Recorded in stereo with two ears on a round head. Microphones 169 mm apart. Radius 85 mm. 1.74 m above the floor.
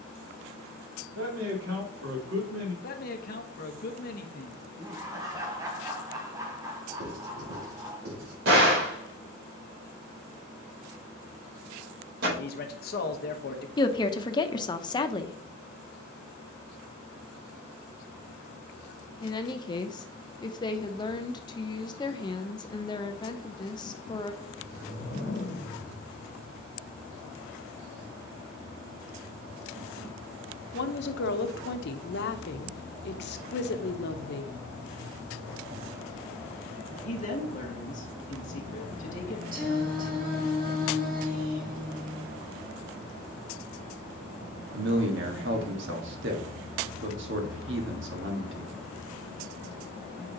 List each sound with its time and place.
1.1 s a man speaking: 80° right, 3 m
2.8 s a man speaking: 45° left (ahead or behind), 1.1 m
4.8 s laughter: 15° right (ahead or behind), 0.8 m
7.0 s writing: 50° right (ahead or behind), 4.5 m
8.4 s a gunshot: 65° right (ahead or behind), 4 m
12.4 s a man speaking: 50° left (ahead or behind), 1.1 m
13.8 s a woman speaking: 20° left (ahead or behind), 0.8 m
19.2 s a woman speaking: 20° left (ahead or behind), 0.5 m
24.4 s a whoosh: 50° left (ahead or behind), 1.9 m
30.7 s a woman speaking: 55° left (ahead or behind), 0.9 m
37.0 s a woman speaking: 40° left (ahead or behind), 1.5 m
39.5 s singing: 40° right (ahead or behind), 2 m
44.7 s a man speaking: 60° right (ahead or behind), 1.6 m